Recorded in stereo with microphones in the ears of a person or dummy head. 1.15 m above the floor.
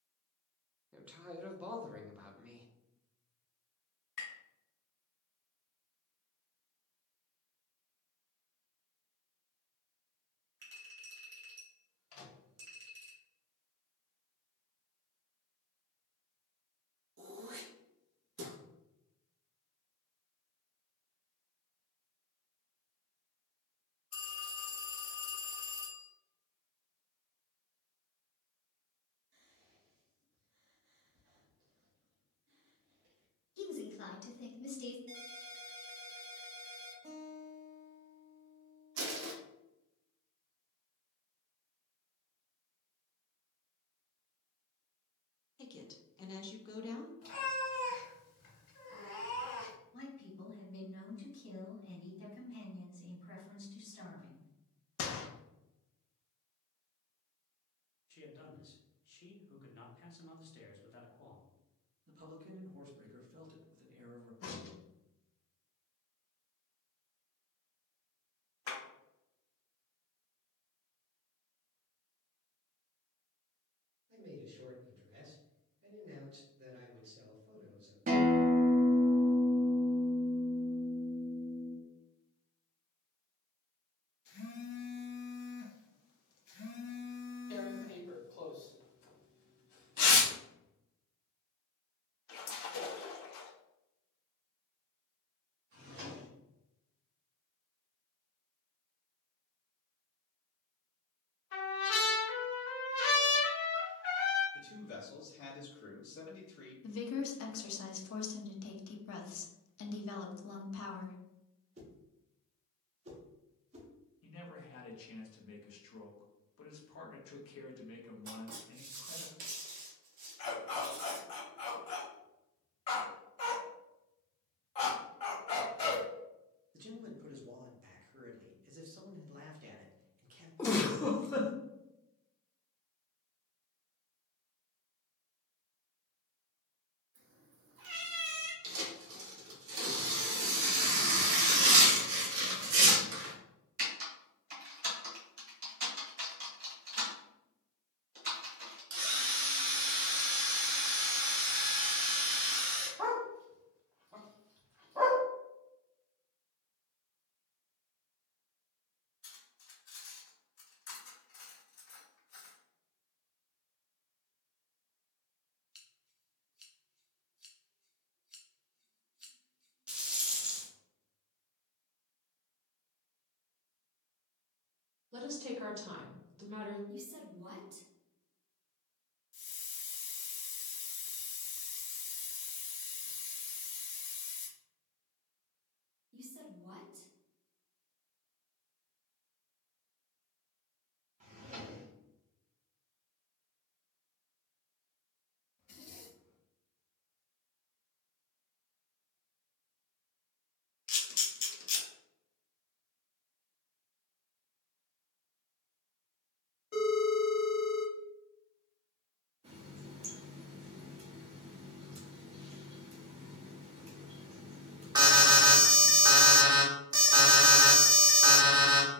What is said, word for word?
They're tired of bothering about me. Inclined to think Misty's... Take it, and as you go down... White people have been known to kill and eat their companions in preference to starving. She had done this. She who could not pass him on the stairs without a qualm. The publican and horsebreaker felt it with an air of reproach. I made a short address and announced that I would sell photos of... Tearing paper close. Two vessels had as crew seventy-three. Vigorous exercise forced him to take deep breaths and developed lung power. He never had a chance to make a stroke, but his partner took care to make him one, and incredible. The gentleman put his wallet back hurriedly, as if someone had laughed at it, and kept... Let us take our time. The matter... You said what? You said what?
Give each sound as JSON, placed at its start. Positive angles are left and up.
{"t": 0.9, "sound": "a man speaking", "side_deg": -5, "distance_m": 0.5}
{"t": 4.2, "sound": "tapping", "side_deg": 60, "distance_m": 1.9}
{"t": 10.6, "sound": "a clink", "side_deg": -60, "distance_m": 0.8}
{"t": 12.1, "sound": "a microwave", "side_deg": 80, "distance_m": 1.1}
{"t": 17.2, "sound": "throat clearing", "side_deg": -80, "distance_m": 0.8}
{"t": 24.1, "sound": "a phone ringing", "side_deg": 75, "distance_m": 1.6}
{"t": 29.3, "sound": "whispering", "side_deg": -60, "distance_m": 0.7}
{"t": 33.6, "sound": "a woman speaking", "side_deg": 65, "distance_m": 1.3}
{"t": 35.1, "sound": "a ringtone", "side_deg": -70, "distance_m": 1.5}
{"t": 37.0, "sound": "a guitar", "side_deg": -40, "distance_m": 1.2}
{"t": 39.0, "sound": "crushing", "side_deg": -85, "distance_m": 0.8}
{"t": 45.6, "sound": "a woman speaking", "side_deg": 25, "distance_m": 0.5}
{"t": 47.2, "sound": "a cat meowing", "side_deg": 45, "distance_m": 1.8}
{"t": 49.9, "sound": "a woman speaking", "side_deg": 60, "distance_m": 1.8}
{"t": 55.0, "sound": "a gunshot", "side_deg": 70, "distance_m": 0.6}
{"t": 58.1, "sound": "a man speaking", "side_deg": 50, "distance_m": 0.9}
{"t": 62.1, "sound": "a man speaking", "side_deg": -40, "distance_m": 0.8}
{"t": 64.4, "sound": "a crack", "side_deg": 65, "distance_m": 1.1}
{"t": 68.7, "sound": "a clap", "side_deg": 75, "distance_m": 1.7}
{"t": 74.1, "sound": "a man speaking", "side_deg": -60, "distance_m": 1.4}
{"t": 78.1, "sound": "a guitar", "side_deg": -40, "distance_m": 0.7}
{"t": 84.2, "sound": "a phone buzzing", "side_deg": 60, "distance_m": 1.4}
{"t": 87.5, "sound": "tearing paper", "side_deg": 55, "distance_m": 1.3}
{"t": 92.3, "sound": "a splash", "side_deg": 80, "distance_m": 1.3}
{"t": 95.7, "sound": "a drawer", "side_deg": -65, "distance_m": 1.4}
{"t": 101.5, "sound": "a trumpet", "side_deg": 65, "distance_m": 1.2}
{"t": 104.5, "sound": "a man speaking", "side_deg": 70, "distance_m": 1.5}
{"t": 106.8, "sound": "a woman speaking", "side_deg": 80, "distance_m": 0.9}
{"t": 111.8, "sound": "a whoosh", "side_deg": -30, "distance_m": 0.7}
{"t": 114.2, "sound": "a man speaking", "side_deg": 70, "distance_m": 1.1}
{"t": 118.3, "sound": "writing", "side_deg": -50, "distance_m": 0.8}
{"t": 120.4, "sound": "a dog barking", "side_deg": 35, "distance_m": 1.1}
{"t": 126.7, "sound": "a man speaking", "side_deg": -40, "distance_m": 0.7}
{"t": 130.6, "sound": "a giggle", "side_deg": 15, "distance_m": 0.6}
{"t": 137.2, "sound": "a cat meowing", "side_deg": -65, "distance_m": 0.7}
{"t": 138.6, "sound": "tearing paper", "side_deg": -75, "distance_m": 1.1}
{"t": 143.8, "sound": "typing on a keyboard", "side_deg": -45, "distance_m": 1.0}
{"t": 148.9, "sound": "a drill", "side_deg": -65, "distance_m": 1.1}
{"t": 153.0, "sound": "a dog barking", "side_deg": -15, "distance_m": 1.0}
{"t": 159.2, "sound": "cutlery clinking", "side_deg": 65, "distance_m": 1.7}
{"t": 165.8, "sound": "scissors", "side_deg": 0, "distance_m": 0.5}
{"t": 169.9, "sound": "a rattle", "side_deg": -5, "distance_m": 0.5}
{"t": 175.1, "sound": "a woman speaking", "side_deg": -35, "distance_m": 0.9}
{"t": 176.9, "sound": "a woman speaking", "side_deg": -60, "distance_m": 1.1}
{"t": 179.3, "sound": "a hiss", "side_deg": 55, "distance_m": 0.8}
{"t": 186.1, "sound": "a woman speaking", "side_deg": -65, "distance_m": 1.2}
{"t": 191.2, "sound": "a drawer", "side_deg": -40, "distance_m": 0.6}
{"t": 195.6, "sound": "a zipper", "side_deg": 40, "distance_m": 0.5}
{"t": 200.9, "sound": "a camera shutter", "side_deg": 45, "distance_m": 0.8}
{"t": 206.7, "sound": "a phone ringing", "side_deg": 55, "distance_m": 1.5}
{"t": 209.4, "sound": "a running tap", "side_deg": -30, "distance_m": 0.5}
{"t": 214.9, "sound": "an alarm", "side_deg": -20, "distance_m": 0.6}